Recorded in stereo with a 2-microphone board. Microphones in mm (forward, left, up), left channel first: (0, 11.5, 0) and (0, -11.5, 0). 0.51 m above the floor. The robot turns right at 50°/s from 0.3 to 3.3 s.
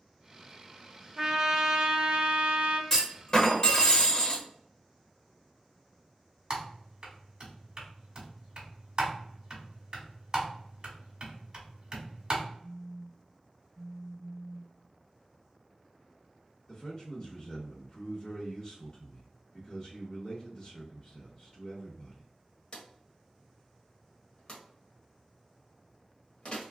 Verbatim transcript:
The Frenchman's resentment proved very useful to me because he related the circumstance to everybody.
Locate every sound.
1.2 s a trumpet: 170° right, 0.7 m; by 2.8 s 90° right, 0.7 m
2.9 s a clunk: 20° left (ahead or behind), 1.1 m; by 4.5 s 35° left (ahead or behind), 1.1 m
6.5 s typing on a keyboard: 35° right (ahead or behind), 1.4 m
12.6 s a phone buzzing: 45° right (ahead or behind), 1.4 m
16.7 s a man speaking: 30° left (ahead or behind), 0.9 m
22.7 s a drawer: 55° left (ahead or behind), 1.4 m